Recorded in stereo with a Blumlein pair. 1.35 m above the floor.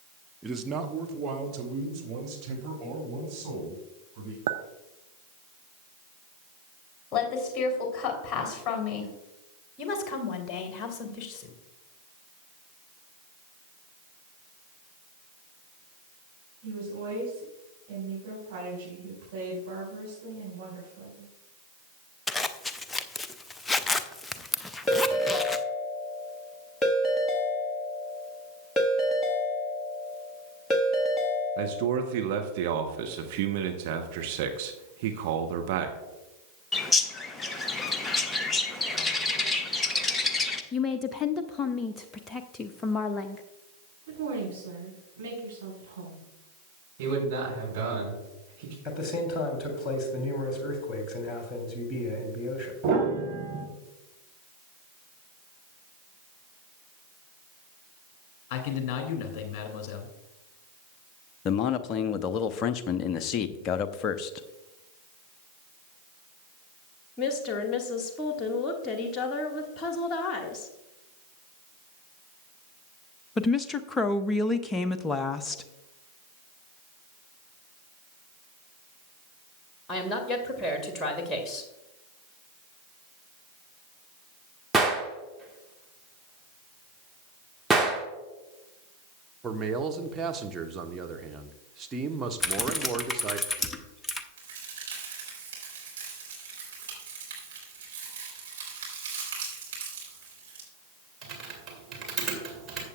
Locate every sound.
0.4 s a man speaking: 10° right, 0.8 m; by 4.4 s 40° right, 6 m
4.5 s a clink: 60° right, 0.6 m
7.1 s a woman speaking: 25° left, 3.5 m
9.8 s a woman speaking: 30° left, 2 m
16.6 s a woman speaking: 50° right, 5 m
22.3 s a zipper: 10° left, 0.6 m
24.9 s a ringtone: 15° left, 1.6 m
31.6 s a man speaking: 50° right, 1.0 m
36.7 s a bird: 15° left, 0.8 m
40.7 s a woman speaking: 15° left, 0.6 m
44.1 s a woman speaking: 70° right, 5.5 m
47.0 s a man speaking: 50° right, 5.5 m
48.9 s a man speaking: 15° left, 3 m
52.8 s a piano: 35° right, 5.5 m
58.5 s a man speaking: 40° left, 2.5 m
61.5 s a man speaking: 35° left, 0.7 m
67.2 s a woman speaking: 25° left, 1.8 m
73.4 s a woman speaking: 15° left, 0.7 m
79.9 s a woman speaking: 15° left, 2.0 m
84.7 s a gunshot: 5° right, 1.6 m
89.4 s a man speaking: 20° right, 1.1 m
92.4 s typing on a keyboard: 5° left, 0.8 m
94.4 s a crack: 65° right, 3.5 m
101.2 s typing on a keyboard: 25° right, 2.5 m